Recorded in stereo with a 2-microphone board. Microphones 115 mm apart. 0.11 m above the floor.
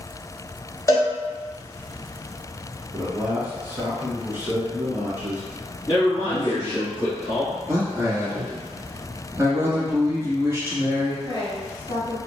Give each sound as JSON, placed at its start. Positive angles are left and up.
{"t": 0.9, "sound": "a cowbell", "side_deg": 25, "distance_m": 1.5}
{"t": 2.9, "sound": "a man speaking", "side_deg": -20, "distance_m": 1.2}
{"t": 5.9, "sound": "a man speaking", "side_deg": 25, "distance_m": 1.4}
{"t": 7.7, "sound": "a man speaking", "side_deg": -25, "distance_m": 1.2}
{"t": 11.2, "sound": "a woman speaking", "side_deg": 40, "distance_m": 1.8}